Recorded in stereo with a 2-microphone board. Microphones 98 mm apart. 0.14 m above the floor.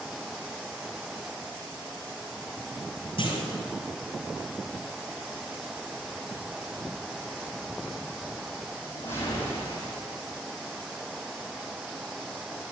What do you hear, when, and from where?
3.2 s a clunk: 60° left (ahead or behind), 2.5 m
8.9 s a whoosh: 25° left (ahead or behind), 4 m